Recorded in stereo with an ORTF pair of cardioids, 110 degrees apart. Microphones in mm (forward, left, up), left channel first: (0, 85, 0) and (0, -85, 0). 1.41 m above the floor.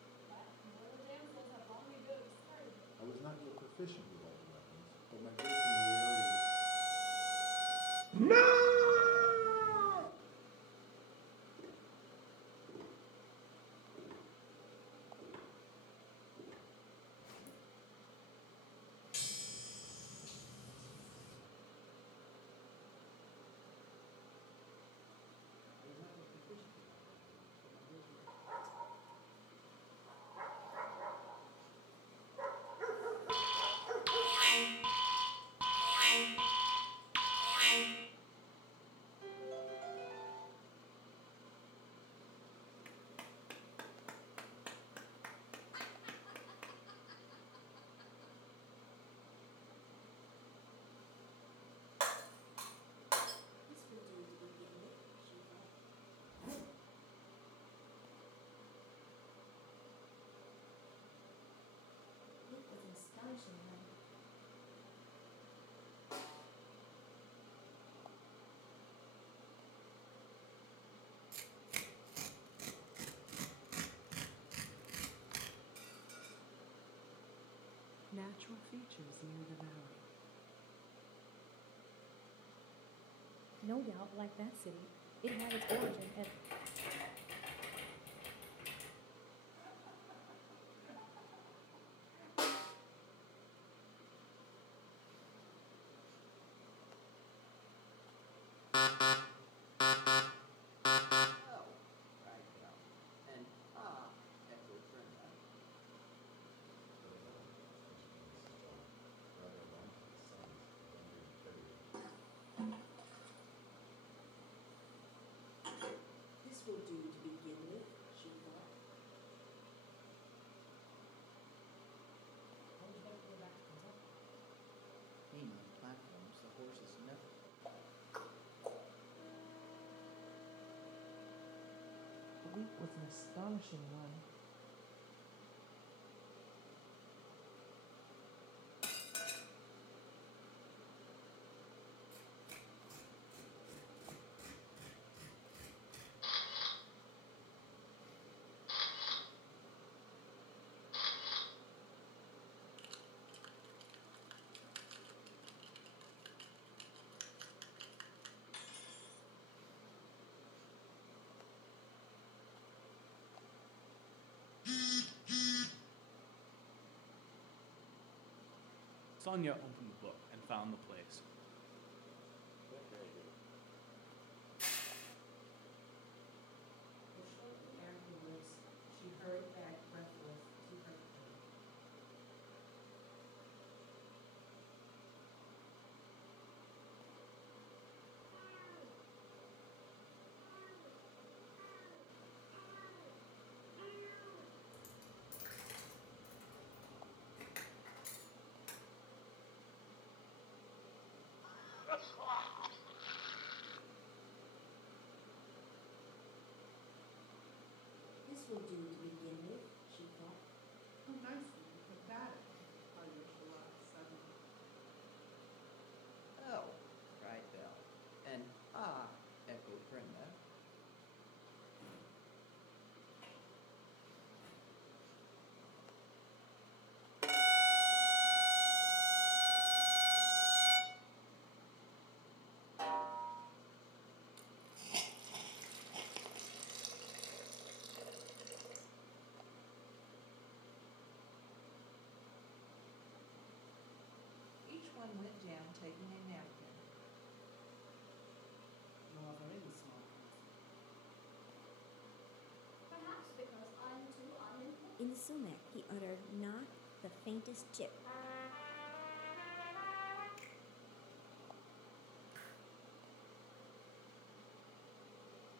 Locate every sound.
0.3 s a woman speaking: 45° right, 5.5 m
3.0 s a man speaking: 30° left, 1.6 m
5.4 s a violin: 15° right, 0.8 m
8.1 s a scream: 55° right, 0.9 m
11.6 s tapping: 45° right, 3 m
17.2 s a zipper: 65° left, 1.5 m
19.1 s a chime: 70° left, 4 m
25.8 s a man speaking: 35° right, 1.7 m
28.3 s a dog barking: 20° right, 2.5 m
33.3 s an alarm: 10° right, 1.3 m
39.2 s a piano: 50° right, 4.5 m
42.9 s a clap: 10° right, 1.6 m
45.7 s laughter: 30° left, 1.9 m
52.0 s breaking glass: 35° right, 3 m
53.7 s a woman speaking: 65° right, 2.5 m
56.3 s a zipper: 10° right, 3.5 m
62.4 s a woman speaking: 55° left, 2.5 m
66.1 s a snare drum: 20° left, 2.5 m
71.3 s tearing paper: 65° right, 0.9 m
75.8 s dishes clattering: 65° right, 4 m
78.1 s a woman speaking: 10° right, 0.7 m
83.6 s a woman speaking: 45° right, 0.7 m
85.3 s typing on a keyboard: 60° left, 4 m
89.5 s laughter: 40° right, 1.9 m
92.4 s a snare drum: 35° left, 2.5 m
98.7 s an alarm: 30° left, 0.9 m
101.4 s a woman speaking: 25° right, 1.8 m
107.0 s a man speaking: 40° right, 4.5 m
111.9 s a toilet flushing: 25° right, 1.2 m
116.4 s a woman speaking: 40° left, 3 m
122.8 s a man speaking: 35° left, 1.8 m
125.3 s a man speaking: 55° right, 1.0 m
127.7 s ticking: 5° left, 2.5 m
129.1 s a flute: 40° left, 1.4 m
132.4 s a woman speaking: 30° right, 0.6 m
138.8 s dishes clattering: 35° left, 1.4 m
142.1 s tearing paper: 25° right, 3.5 m
146.2 s a camera shutter: 70° left, 3 m
152.8 s keys jangling: 35° right, 0.8 m
158.5 s cutlery clinking: 50° left, 4 m
164.7 s a phone buzzing: 50° left, 1.3 m
169.2 s a man speaking: 60° right, 0.6 m
172.7 s a rattle: 10° left, 0.8 m
177.1 s a woman speaking: 65° left, 6 m
188.2 s a cat meowing: 50° right, 4.5 m
194.7 s a dropped coin: 60° left, 3 m
201.4 s a cough: 25° left, 0.6 m
208.3 s a woman speaking: 50° left, 2.5 m
211.1 s a woman speaking: 65° right, 2 m
216.4 s a woman speaking: 60° left, 1.0 m
221.8 s a drawer: 15° left, 2 m
227.2 s a violin: 15° right, 0.6 m
232.8 s a snare drum: 20° right, 3.5 m
234.4 s a hiss: 25° right, 1.0 m
244.7 s a woman speaking: 25° right, 2.5 m
249.1 s a man speaking: 35° left, 1.4 m
252.9 s a woman speaking: 70° left, 5 m
255.0 s a woman speaking: 35° left, 0.6 m
258.0 s a trumpet: 40° left, 3 m
260.4 s a finger snap: 65° left, 6 m
262.3 s a hiss: 65° right, 0.8 m